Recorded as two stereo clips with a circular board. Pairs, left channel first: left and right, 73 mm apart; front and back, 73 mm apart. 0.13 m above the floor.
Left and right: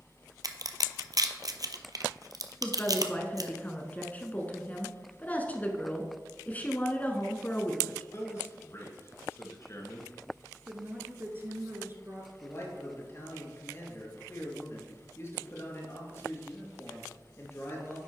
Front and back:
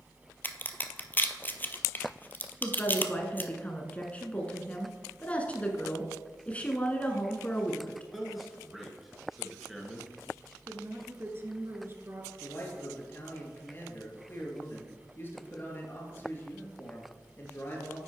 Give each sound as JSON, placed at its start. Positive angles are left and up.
{"t": 0.4, "sound": "a crack", "azimuth_deg": -60, "distance_m": 0.7}
{"t": 2.6, "sound": "a woman speaking", "azimuth_deg": 50, "distance_m": 1.2}
{"t": 8.1, "sound": "a man speaking", "azimuth_deg": 90, "distance_m": 2.0}
{"t": 10.7, "sound": "a woman speaking", "azimuth_deg": -140, "distance_m": 1.6}
{"t": 12.4, "sound": "a man speaking", "azimuth_deg": 50, "distance_m": 2.5}